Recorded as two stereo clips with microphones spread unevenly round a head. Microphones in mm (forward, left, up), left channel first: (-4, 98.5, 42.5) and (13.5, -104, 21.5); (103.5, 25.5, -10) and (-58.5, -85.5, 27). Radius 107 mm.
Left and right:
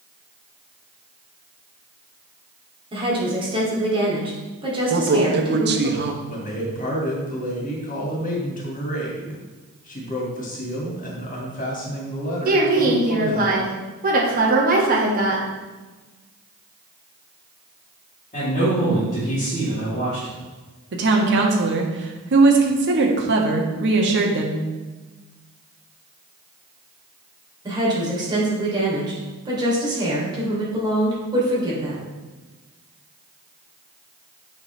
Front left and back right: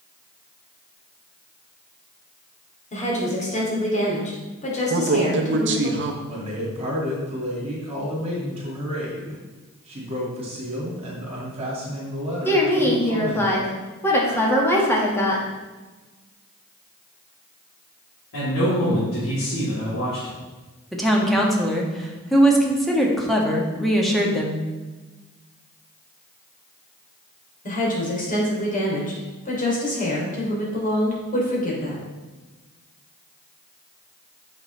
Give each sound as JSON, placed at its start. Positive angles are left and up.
{"t": 2.9, "sound": "a woman speaking", "azimuth_deg": -20, "distance_m": 2.5}
{"t": 4.9, "sound": "a man speaking", "azimuth_deg": -115, "distance_m": 1.0}
{"t": 6.3, "sound": "a man speaking", "azimuth_deg": 150, "distance_m": 2.0}
{"t": 12.4, "sound": "a woman speaking", "azimuth_deg": -40, "distance_m": 1.8}
{"t": 18.3, "sound": "a man speaking", "azimuth_deg": 35, "distance_m": 3.0}
{"t": 20.9, "sound": "a woman speaking", "azimuth_deg": -55, "distance_m": 1.5}
{"t": 27.6, "sound": "a woman speaking", "azimuth_deg": -15, "distance_m": 3.0}